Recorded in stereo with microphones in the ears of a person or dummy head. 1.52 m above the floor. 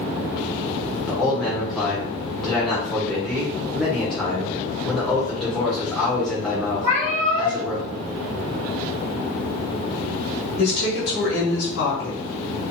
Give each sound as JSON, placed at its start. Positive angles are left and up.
{"t": 1.1, "sound": "a man speaking", "side_deg": -5, "distance_m": 1.2}
{"t": 6.8, "sound": "a cat meowing", "side_deg": -30, "distance_m": 1.4}
{"t": 10.6, "sound": "a woman speaking", "side_deg": 80, "distance_m": 1.2}